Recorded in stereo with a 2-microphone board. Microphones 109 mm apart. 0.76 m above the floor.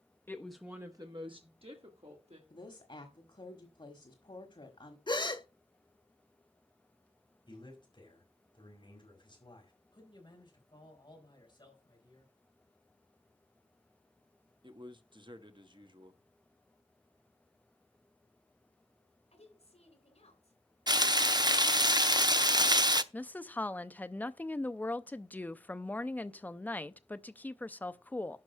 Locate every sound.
0.3 s a woman speaking: 20° left (ahead or behind), 0.9 m; by 2.4 s 70° right (ahead or behind), 2.5 m
2.5 s a woman speaking: 50° left (ahead or behind), 1.5 m
5.1 s a gasp: 45° left (ahead or behind), 0.8 m
7.5 s a man speaking: 45° left (ahead or behind), 5.5 m
9.9 s a man speaking: 45° left (ahead or behind), 4.5 m
14.6 s a man speaking: 45° right (ahead or behind), 1.1 m
19.3 s a woman speaking: 75° left (ahead or behind), 3 m
20.9 s frying: 40° right (ahead or behind), 0.5 m
23.1 s a woman speaking: 15° left (ahead or behind), 0.6 m